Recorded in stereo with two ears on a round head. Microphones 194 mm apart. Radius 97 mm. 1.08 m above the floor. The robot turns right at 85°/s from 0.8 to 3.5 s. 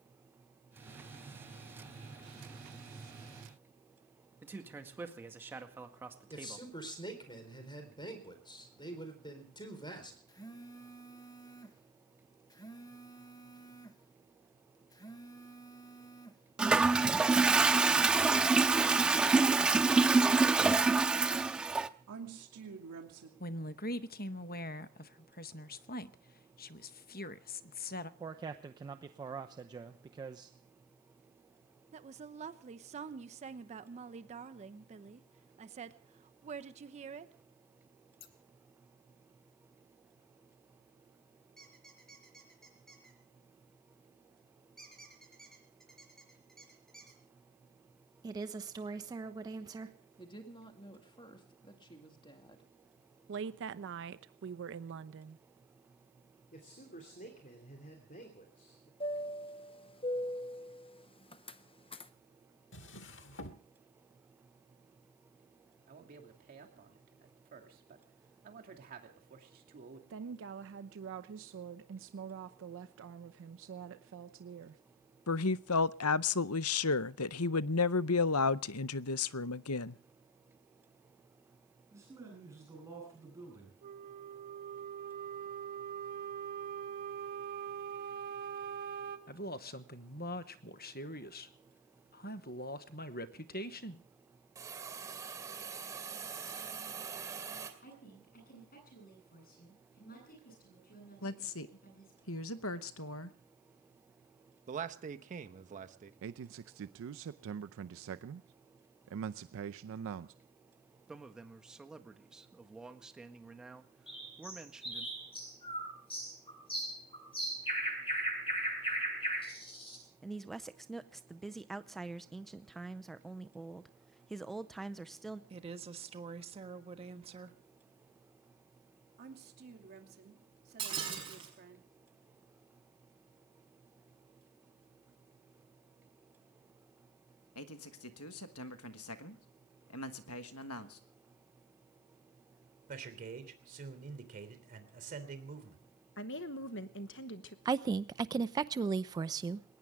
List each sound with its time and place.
4.4 s a man speaking: 10° right (ahead or behind), 2 m
6.3 s a man speaking: 20° left (ahead or behind), 4 m
10.3 s a phone buzzing: 20° left (ahead or behind), 1.5 m
16.6 s a toilet flushing: 5° right (ahead or behind), 0.7 m
22.1 s a woman speaking: 80° right, 2.5 m
23.4 s a woman speaking: 45° left (ahead or behind), 0.8 m
28.2 s a man speaking: 20° right (ahead or behind), 0.8 m
31.9 s a woman speaking: 30° right (ahead or behind), 1.1 m
38.2 s scissors: 55° left (ahead or behind), 1.6 m
41.6 s a squeak: centre (ahead or behind), 4 m
48.2 s a woman speaking: 20° right (ahead or behind), 1.1 m
50.2 s a woman speaking: 20° left (ahead or behind), 2 m
53.3 s a woman speaking: 60° right (ahead or behind), 1.0 m
56.5 s a man speaking: 40° left (ahead or behind), 2.5 m
59.0 s a chime: 25° left (ahead or behind), 0.7 m
62.7 s a drawer: 60° left (ahead or behind), 1.2 m
65.9 s a man speaking: 45° right (ahead or behind), 2.5 m
70.1 s a woman speaking: 60° right (ahead or behind), 0.8 m
75.3 s a woman speaking: 70° left (ahead or behind), 0.5 m
81.9 s a man speaking: 15° right (ahead or behind), 9.5 m
83.8 s a flute: 45° right (ahead or behind), 1.5 m
89.3 s a man speaking: 45° left (ahead or behind), 1.1 m
94.5 s a hiss: 15° right (ahead or behind), 2.5 m
97.8 s a woman speaking: 45° left (ahead or behind), 9 m
101.2 s a woman speaking: 70° left (ahead or behind), 1.0 m
104.7 s a man speaking: 35° right (ahead or behind), 1.3 m
106.2 s a man speaking: 65° right (ahead or behind), 0.6 m
111.1 s a man speaking: 5° right (ahead or behind), 1.5 m
114.1 s a bird: 25° left (ahead or behind), 8 m
120.2 s a woman speaking: centre (ahead or behind), 0.6 m
125.5 s a woman speaking: 30° right (ahead or behind), 1.4 m
129.2 s a woman speaking: 50° right (ahead or behind), 2.5 m
130.8 s breaking glass: 25° right (ahead or behind), 5.5 m
137.6 s a man speaking: 75° left (ahead or behind), 1.4 m
142.9 s a man speaking: 40° right (ahead or behind), 3.5 m
146.2 s a woman speaking: 60° left (ahead or behind), 1.1 m
147.7 s a woman speaking: 20° right (ahead or behind), 0.6 m